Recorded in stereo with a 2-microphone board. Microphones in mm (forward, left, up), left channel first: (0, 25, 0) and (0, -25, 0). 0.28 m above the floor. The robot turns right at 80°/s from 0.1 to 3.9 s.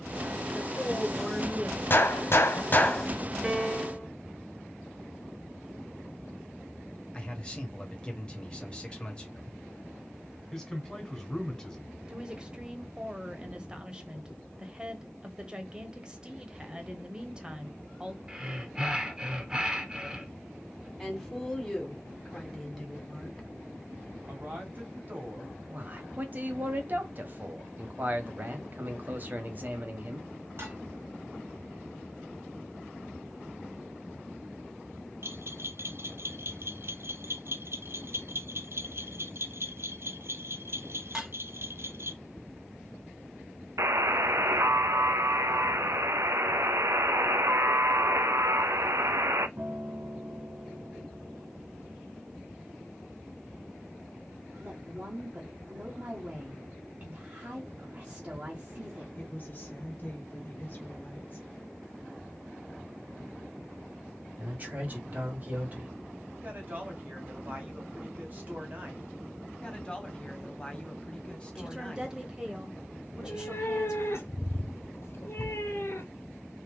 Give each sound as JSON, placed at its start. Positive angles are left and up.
{"t": 0.6, "sound": "a woman speaking", "azimuth_deg": 110, "distance_m": 1.6}
{"t": 1.9, "sound": "a gunshot", "azimuth_deg": 60, "distance_m": 0.7}
{"t": 3.4, "sound": "a piano", "azimuth_deg": -25, "distance_m": 0.6}
{"t": 7.1, "sound": "a man speaking", "side_deg": 20, "distance_m": 1.6}
{"t": 10.5, "sound": "a man speaking", "side_deg": 10, "distance_m": 2.0}
{"t": 12.1, "sound": "a woman speaking", "side_deg": -20, "distance_m": 0.9}
{"t": 18.3, "sound": "breathing", "side_deg": -15, "distance_m": 1.5}
{"t": 21.0, "sound": "a woman speaking", "side_deg": 0, "distance_m": 2.5}
{"t": 24.3, "sound": "a man speaking", "side_deg": -40, "distance_m": 2.5}
{"t": 25.7, "sound": "a man speaking", "side_deg": -40, "distance_m": 1.1}
{"t": 30.6, "sound": "dishes clattering", "side_deg": -60, "distance_m": 2.0}
{"t": 35.2, "sound": "a bell", "side_deg": -60, "distance_m": 0.6}
{"t": 41.1, "sound": "dishes clattering", "side_deg": -15, "distance_m": 0.8}
{"t": 43.8, "sound": "a buzzer", "side_deg": -75, "distance_m": 0.6}
{"t": 49.6, "sound": "a guitar", "side_deg": -40, "distance_m": 0.9}
{"t": 54.6, "sound": "a woman speaking", "side_deg": -30, "distance_m": 2.0}
{"t": 59.1, "sound": "a woman speaking", "side_deg": 35, "distance_m": 1.6}
{"t": 64.4, "sound": "a man speaking", "side_deg": -35, "distance_m": 1.4}
{"t": 66.4, "sound": "a man speaking", "side_deg": -35, "distance_m": 2.0}
{"t": 69.5, "sound": "a man speaking", "side_deg": 20, "distance_m": 1.8}
{"t": 71.6, "sound": "a woman speaking", "side_deg": -15, "distance_m": 1.3}
{"t": 73.1, "sound": "a cat meowing", "side_deg": 65, "distance_m": 1.5}